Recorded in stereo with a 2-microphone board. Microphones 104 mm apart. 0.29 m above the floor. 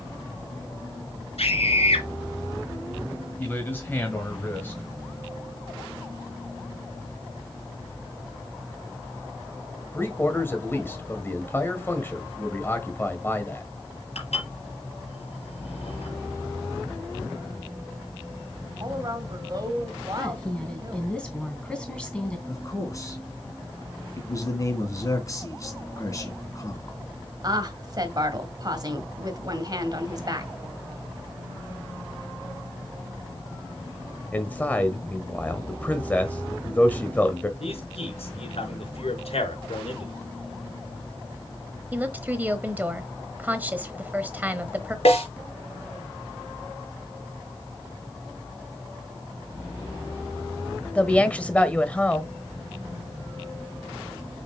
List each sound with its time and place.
1.4 s a scream: 70° left (ahead or behind), 4.5 m
3.4 s a man speaking: 20° left (ahead or behind), 1.7 m
9.9 s a man speaking: 20° left (ahead or behind), 1.7 m
14.2 s dishes clattering: 80° left, 4.5 m
18.8 s a woman speaking: 40° right (ahead or behind), 1.8 m
20.2 s a woman speaking: 10° left (ahead or behind), 3 m
22.5 s a man speaking: 30° left (ahead or behind), 3 m
27.4 s a woman speaking: 40° right (ahead or behind), 1.8 m
34.3 s a man speaking: 15° left (ahead or behind), 1.0 m
37.6 s a man speaking: 70° left (ahead or behind), 4.5 m
41.9 s a woman speaking: 15° right (ahead or behind), 1.1 m
45.0 s a snare drum: 75° left (ahead or behind), 4 m
51.0 s a woman speaking: 15° left (ahead or behind), 1.0 m